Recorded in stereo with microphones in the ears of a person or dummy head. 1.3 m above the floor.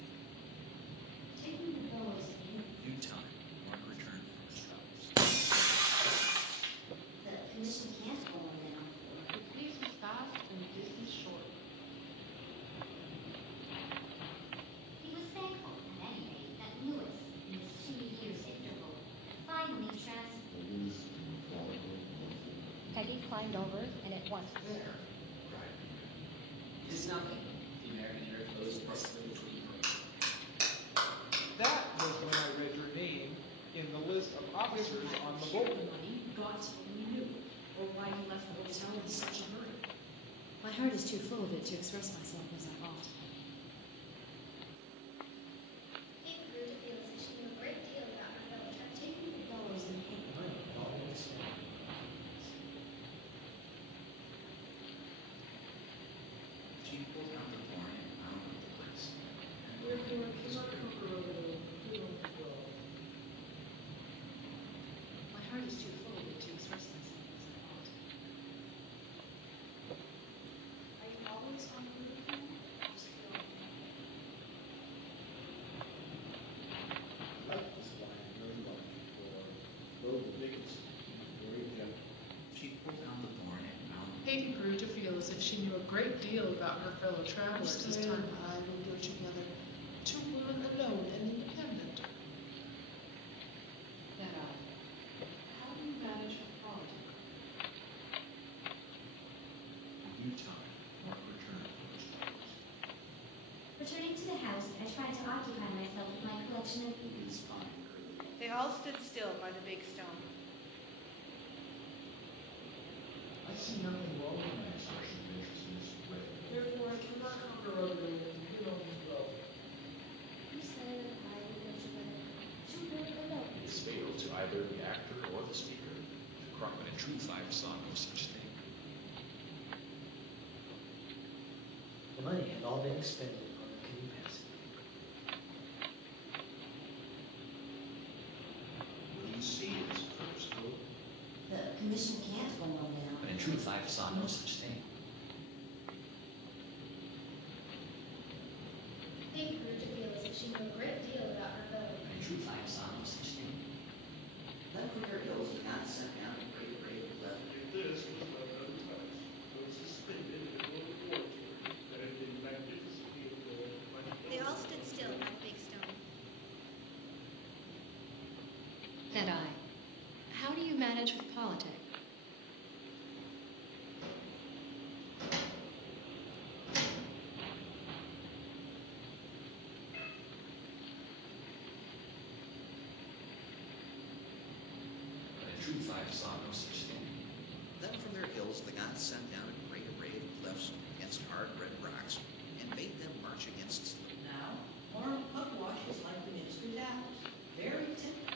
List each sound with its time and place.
1.4 s a woman speaking: 65° left (ahead or behind), 2 m
2.7 s a man speaking: 65° right (ahead or behind), 0.6 m
5.2 s breaking glass: 20° right (ahead or behind), 0.6 m
7.2 s a woman speaking: 65° right (ahead or behind), 3 m
9.3 s a woman speaking: 65° right (ahead or behind), 0.7 m
15.0 s a woman speaking: 5° right (ahead or behind), 1.4 m
20.4 s a man speaking: 65° left (ahead or behind), 2 m
22.9 s a woman speaking: 20° right (ahead or behind), 0.5 m
24.6 s a man speaking: 40° left (ahead or behind), 2 m
26.8 s a man speaking: 70° right (ahead or behind), 1.4 m
29.8 s a clap: 45° right (ahead or behind), 1.8 m
31.6 s a woman speaking: 25° left (ahead or behind), 0.6 m
34.7 s a woman speaking: 70° right (ahead or behind), 1.5 m
40.6 s a woman speaking: 25° left (ahead or behind), 0.6 m
46.2 s a woman speaking: 70° left (ahead or behind), 3 m
49.0 s a woman speaking: 70° left (ahead or behind), 3 m
50.3 s a man speaking: 60° right (ahead or behind), 1.1 m
56.8 s a man speaking: 80° left, 2.5 m
59.8 s a man speaking: 45° right (ahead or behind), 2.5 m
65.3 s a woman speaking: 5° left (ahead or behind), 0.8 m
71.0 s a woman speaking: 60° left (ahead or behind), 2.5 m
77.3 s a man speaking: 75° left (ahead or behind), 1.9 m
82.5 s a man speaking: 45° left (ahead or behind), 1.1 m
84.3 s a woman speaking: 70° left (ahead or behind), 0.8 m
87.5 s a woman speaking: 65° left (ahead or behind), 0.9 m
94.2 s a woman speaking: 35° right (ahead or behind), 1.5 m
100.0 s a man speaking: 65° right (ahead or behind), 0.6 m
103.8 s a woman speaking: 60° left (ahead or behind), 3 m
107.0 s a man speaking: 85° right, 1.2 m
108.4 s a woman speaking: centre (ahead or behind), 0.8 m
113.5 s a man speaking: 20° left (ahead or behind), 1.1 m
116.5 s a man speaking: 75° left (ahead or behind), 2.5 m
120.5 s a woman speaking: centre (ahead or behind), 0.7 m
123.5 s a man speaking: 25° right (ahead or behind), 0.9 m
126.8 s a man speaking: 65° right (ahead or behind), 0.8 m
132.2 s a man speaking: 5° left (ahead or behind), 1.2 m
139.1 s a man speaking: 60° left (ahead or behind), 3 m
141.5 s a woman speaking: 70° right (ahead or behind), 1.0 m
143.2 s a man speaking: 30° right (ahead or behind), 0.8 m
149.3 s a woman speaking: 40° left (ahead or behind), 2.5 m
152.0 s a man speaking: 20° right (ahead or behind), 2.5 m
154.7 s a man speaking: 55° right (ahead or behind), 1.4 m
157.5 s a man speaking: 85° left, 2.5 m
164.3 s a woman speaking: 40° right (ahead or behind), 0.5 m
169.1 s a woman speaking: 55° right (ahead or behind), 0.5 m
174.0 s a cupboard door: 75° right (ahead or behind), 2 m
179.9 s a cat meowing: 20° left (ahead or behind), 1.3 m
185.4 s a man speaking: 25° right (ahead or behind), 2.5 m
187.8 s a man speaking: 40° left (ahead or behind), 0.6 m
194.2 s a man speaking: 80° right, 1.3 m